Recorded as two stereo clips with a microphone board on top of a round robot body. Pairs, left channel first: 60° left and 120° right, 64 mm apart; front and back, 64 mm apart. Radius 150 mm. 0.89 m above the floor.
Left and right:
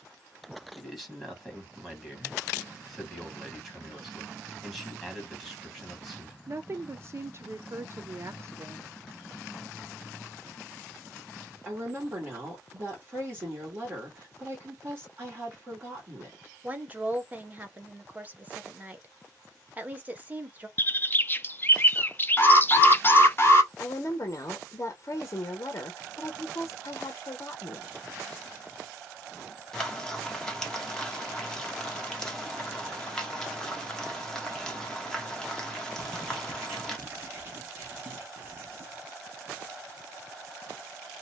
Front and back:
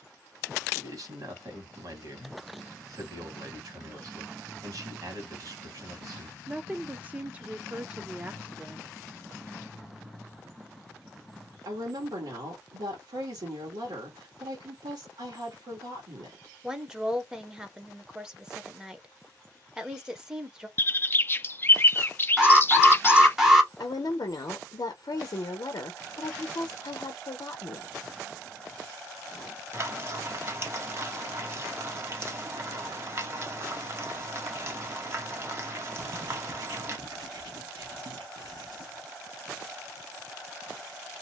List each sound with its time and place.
0.8 s a man speaking: 155° left, 1.6 m
6.5 s a woman speaking: 120° right, 0.5 m
11.7 s a woman speaking: straight behind, 1.4 m
16.6 s a woman speaking: 115° right, 0.9 m
20.8 s a bird: 25° left, 0.5 m
22.4 s an alarm: 100° left, 1.2 m
23.8 s a woman speaking: 20° left, 0.6 m
29.7 s frying: 140° left, 1.1 m
36.0 s writing: 175° right, 0.6 m